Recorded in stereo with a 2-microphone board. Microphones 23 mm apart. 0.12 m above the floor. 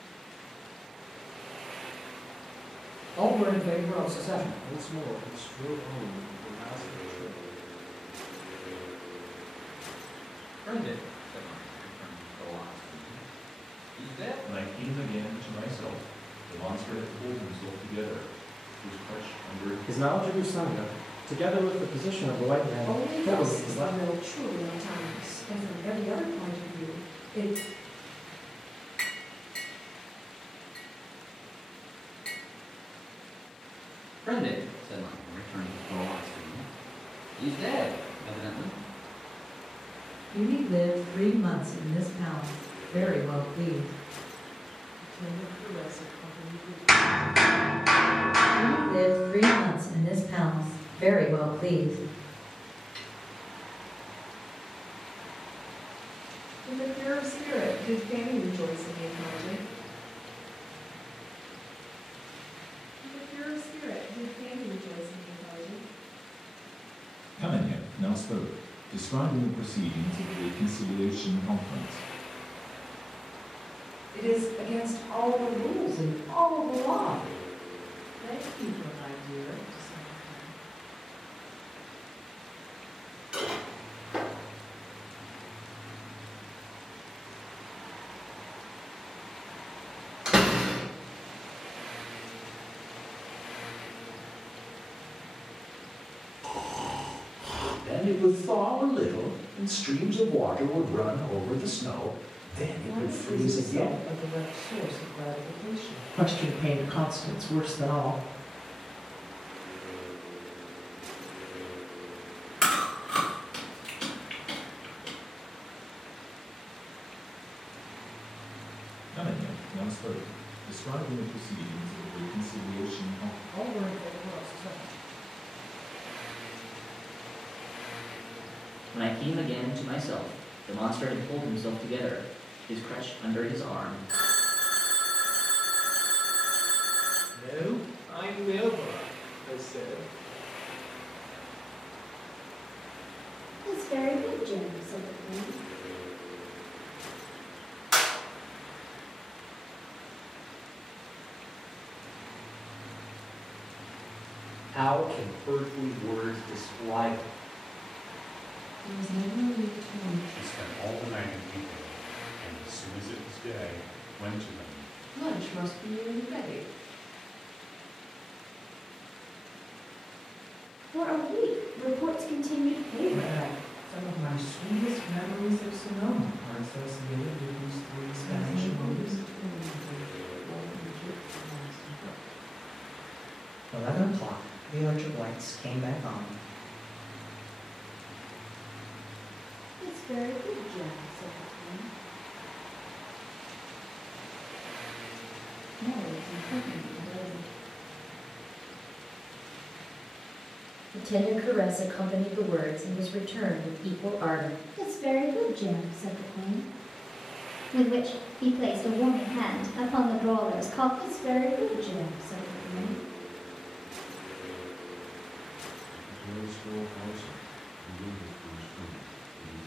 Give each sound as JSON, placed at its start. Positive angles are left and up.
{"t": 3.2, "sound": "a man speaking", "side_deg": 5, "distance_m": 1.0}
{"t": 4.6, "sound": "a man speaking", "side_deg": -25, "distance_m": 1.2}
{"t": 10.7, "sound": "a man speaking", "side_deg": -10, "distance_m": 1.7}
{"t": 14.4, "sound": "a man speaking", "side_deg": 15, "distance_m": 1.1}
{"t": 19.9, "sound": "a man speaking", "side_deg": -25, "distance_m": 1.4}
{"t": 22.9, "sound": "a woman speaking", "side_deg": -30, "distance_m": 1.8}
{"t": 27.6, "sound": "tapping", "side_deg": 50, "distance_m": 1.1}
{"t": 34.2, "sound": "a man speaking", "side_deg": -25, "distance_m": 1.8}
{"t": 40.3, "sound": "a woman speaking", "side_deg": 0, "distance_m": 1.2}
{"t": 45.0, "sound": "a woman speaking", "side_deg": -10, "distance_m": 1.6}
{"t": 46.9, "sound": "hammering", "side_deg": 0, "distance_m": 0.9}
{"t": 48.5, "sound": "a woman speaking", "side_deg": 45, "distance_m": 1.4}
{"t": 53.0, "sound": "a snare drum", "side_deg": 30, "distance_m": 2.0}
{"t": 56.7, "sound": "a woman speaking", "side_deg": 25, "distance_m": 1.8}
{"t": 63.0, "sound": "a woman speaking", "side_deg": -25, "distance_m": 1.2}
{"t": 67.4, "sound": "a man speaking", "side_deg": 35, "distance_m": 1.7}
{"t": 74.1, "sound": "a woman speaking", "side_deg": -5, "distance_m": 1.1}
{"t": 78.2, "sound": "a woman speaking", "side_deg": 0, "distance_m": 1.1}
{"t": 83.3, "sound": "dishes clattering", "side_deg": -45, "distance_m": 1.6}
{"t": 90.2, "sound": "a door slam", "side_deg": -30, "distance_m": 1.1}
{"t": 96.4, "sound": "snoring", "side_deg": 15, "distance_m": 1.1}
{"t": 97.8, "sound": "a man speaking", "side_deg": 25, "distance_m": 1.6}
{"t": 102.8, "sound": "a woman speaking", "side_deg": -10, "distance_m": 1.6}
{"t": 106.2, "sound": "a woman speaking", "side_deg": -25, "distance_m": 1.2}
{"t": 112.6, "sound": "chewing", "side_deg": 25, "distance_m": 1.8}
{"t": 119.1, "sound": "a man speaking", "side_deg": 30, "distance_m": 1.5}
{"t": 123.5, "sound": "a man speaking", "side_deg": -35, "distance_m": 1.2}
{"t": 128.9, "sound": "a man speaking", "side_deg": 25, "distance_m": 1.2}
{"t": 134.1, "sound": "a phone ringing", "side_deg": 30, "distance_m": 0.8}
{"t": 137.3, "sound": "a man speaking", "side_deg": 0, "distance_m": 1.7}
{"t": 143.7, "sound": "a woman speaking", "side_deg": 15, "distance_m": 1.6}
{"t": 147.9, "sound": "a clap", "side_deg": 10, "distance_m": 1.9}
{"t": 154.7, "sound": "a man speaking", "side_deg": 25, "distance_m": 1.4}
{"t": 158.8, "sound": "a woman speaking", "side_deg": 5, "distance_m": 1.1}
{"t": 160.3, "sound": "a man speaking", "side_deg": 10, "distance_m": 1.9}
{"t": 165.2, "sound": "a woman speaking", "side_deg": 0, "distance_m": 1.2}
{"t": 170.9, "sound": "a woman speaking", "side_deg": 20, "distance_m": 1.1}
{"t": 173.1, "sound": "a woman speaking", "side_deg": 15, "distance_m": 1.8}
{"t": 178.2, "sound": "a woman speaking", "side_deg": -5, "distance_m": 1.2}
{"t": 183.7, "sound": "a man speaking", "side_deg": 15, "distance_m": 1.7}
{"t": 189.8, "sound": "a woman speaking", "side_deg": -10, "distance_m": 1.8}
{"t": 195.8, "sound": "a woman speaking", "side_deg": -25, "distance_m": 1.5}
{"t": 200.9, "sound": "a woman speaking", "side_deg": -20, "distance_m": 1.2}
{"t": 204.8, "sound": "a woman speaking", "side_deg": 35, "distance_m": 1.8}
{"t": 207.7, "sound": "a woman speaking", "side_deg": 25, "distance_m": 1.2}
{"t": 211.0, "sound": "a woman speaking", "side_deg": 25, "distance_m": 1.7}
{"t": 215.9, "sound": "a man speaking", "side_deg": -5, "distance_m": 1.1}